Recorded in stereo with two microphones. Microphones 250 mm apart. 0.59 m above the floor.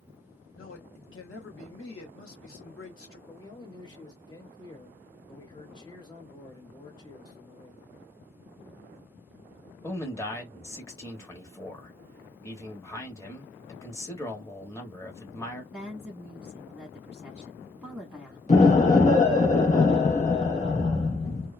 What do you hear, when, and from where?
0.5 s a man speaking: 60° left (ahead or behind), 1.2 m
3.3 s a man speaking: 15° left (ahead or behind), 1.5 m
9.8 s a man speaking: 10° left (ahead or behind), 1.0 m
15.7 s a woman speaking: centre (ahead or behind), 1.1 m
18.5 s an explosion: 30° left (ahead or behind), 0.8 m